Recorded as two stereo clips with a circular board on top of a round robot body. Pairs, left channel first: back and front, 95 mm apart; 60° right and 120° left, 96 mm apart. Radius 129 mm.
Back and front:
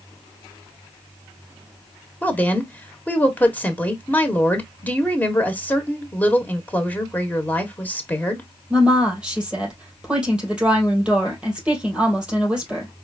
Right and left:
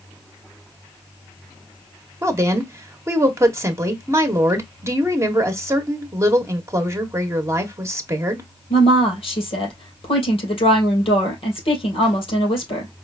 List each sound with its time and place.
2.2 s a woman speaking: 125° left, 1.3 m
8.7 s a woman speaking: 80° right, 3.5 m